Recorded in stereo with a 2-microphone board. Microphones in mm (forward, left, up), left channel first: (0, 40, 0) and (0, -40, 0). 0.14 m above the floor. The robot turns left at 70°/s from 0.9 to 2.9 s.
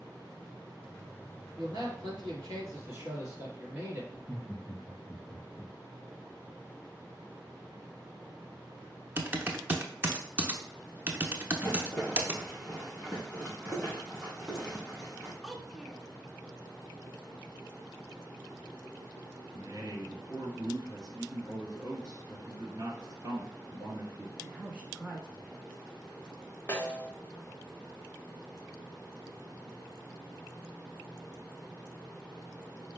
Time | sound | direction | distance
1.6 | a man speaking | 55° right | 2.0 m
4.1 | laughter | 5° left (ahead or behind) | 1.8 m
9.2 | typing on a keyboard | 25° right (ahead or behind) | 0.6 m
11.6 | a rattle | centre (ahead or behind) | 3 m
15.4 | a child speaking | 5° right (ahead or behind) | 0.7 m
19.5 | a man speaking | 45° right (ahead or behind) | 1.6 m
24.4 | a man speaking | 15° right (ahead or behind) | 1.1 m
26.7 | a snare drum | 25° left (ahead or behind) | 0.8 m